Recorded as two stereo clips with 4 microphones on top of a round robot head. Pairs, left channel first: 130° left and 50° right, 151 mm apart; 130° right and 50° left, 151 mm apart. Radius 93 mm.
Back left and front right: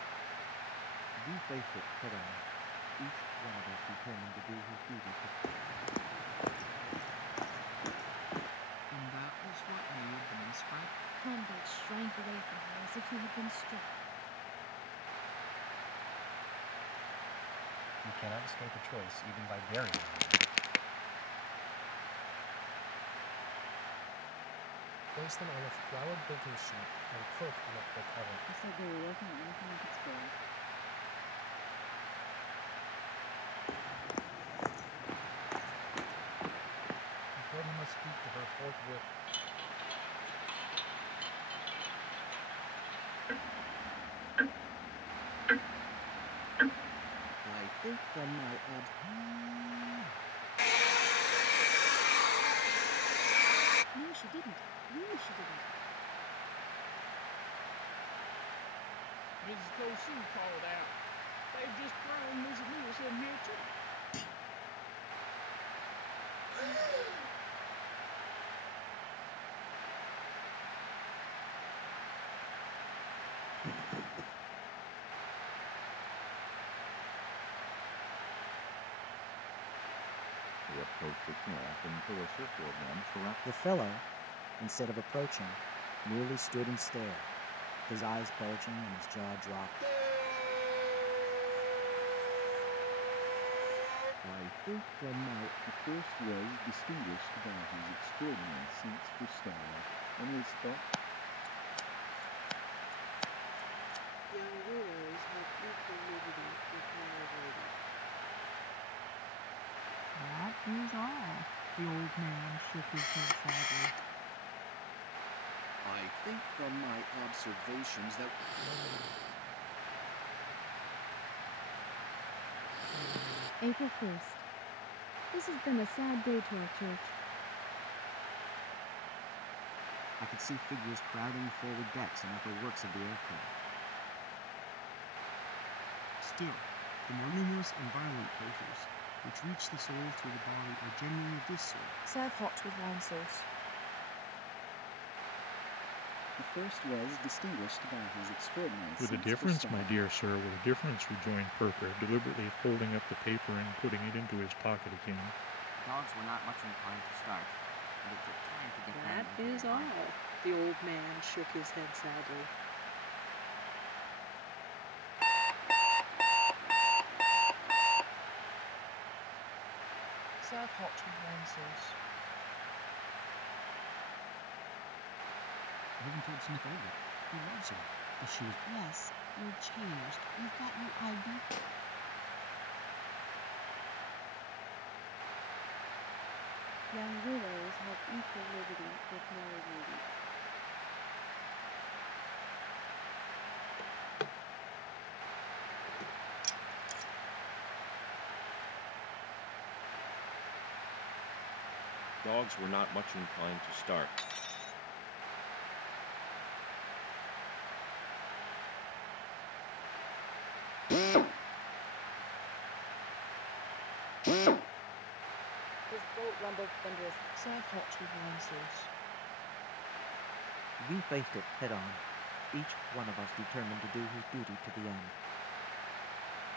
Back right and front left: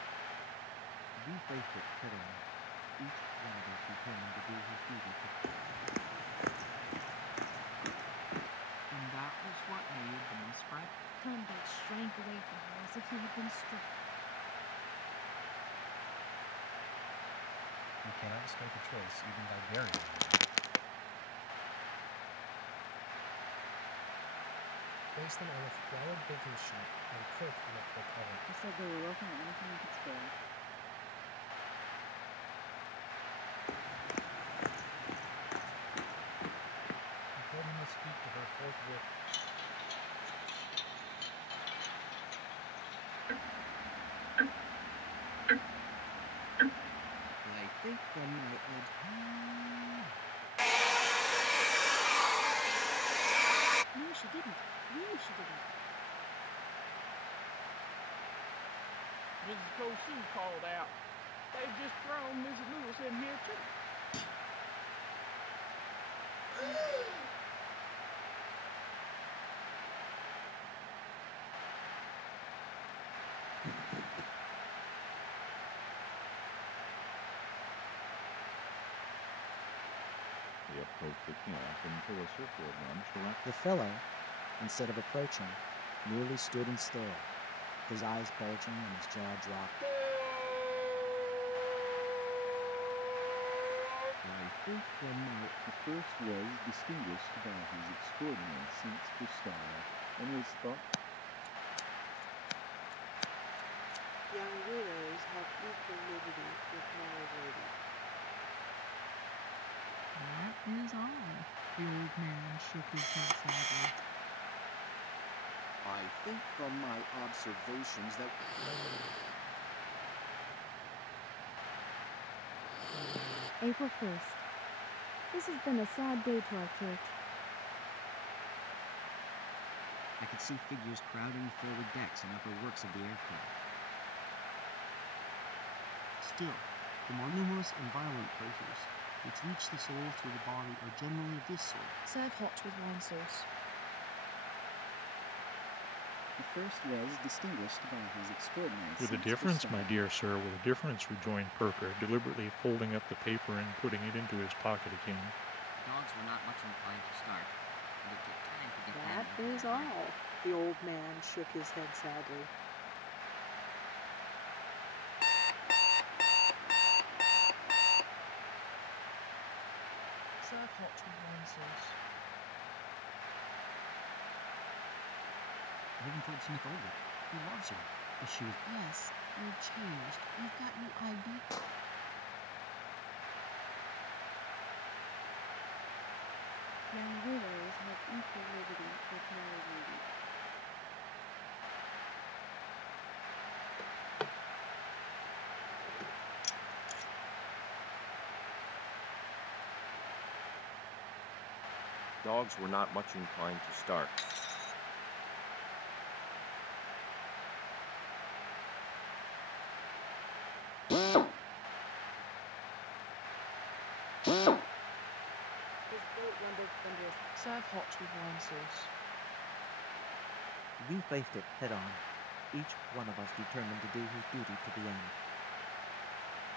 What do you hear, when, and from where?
1.2 s a man speaking: 45° left
5.4 s footsteps: 75° left; by 8.5 s 60° left
8.9 s a woman speaking: 150° left
11.2 s a woman speaking: 100° right
18.0 s a man speaking: 145° right
19.7 s a crack: 160° left
25.2 s a man speaking: 20° left
28.5 s a woman speaking: 120° left
33.7 s footsteps: 175° right; by 37.0 s 125° right
37.4 s a man speaking: 115° right
39.3 s a chime: 130° right
43.3 s ticking: 35° left
47.5 s a man speaking: 25° left
49.0 s a phone buzzing: 115° right
50.6 s a hair dryer: 140° left
53.9 s a woman speaking: 175° left
59.4 s a woman speaking: 130° left
64.1 s a clunk: 165° left
66.5 s breathing: 40° right
73.6 s crumpling: 25° left
80.7 s a man speaking: 165° right
83.5 s a man speaking: 170° right
89.8 s a shout: 30° right
94.2 s a man speaking: 120° right
95.7 s a man speaking: 110° left
100.9 s scissors: 145° right
104.3 s a woman speaking: 140° left
110.2 s a woman speaking: 55° left
113.0 s a camera shutter: 95° left
115.8 s a man speaking: 65° right
118.4 s snoring: 45° right
123.6 s a woman speaking: 155° left
130.2 s a man speaking: 120° right
136.2 s a man speaking: 110° left
142.1 s a woman speaking: 60° left
146.4 s a man speaking: 80° left
149.0 s a man speaking: 140° left
155.8 s a man speaking: 125° right
158.9 s a woman speaking: 60° right
165.2 s an alarm clock: 145° right
170.4 s a woman speaking: 135° right
176.0 s a man speaking: 40° right
178.7 s a woman speaking: 80° left
181.5 s an explosion: 165° left
186.9 s a woman speaking: 140° right
193.8 s a drawer: 145° left
196.4 s keys jangling: 80° right
202.2 s a man speaking: 155° left
204.2 s cutlery clinking: 145° right
210.9 s a drill: 170° left
215.9 s a woman speaking: 40° left
217.4 s a woman speaking: 130° left
220.8 s a man speaking: 5° left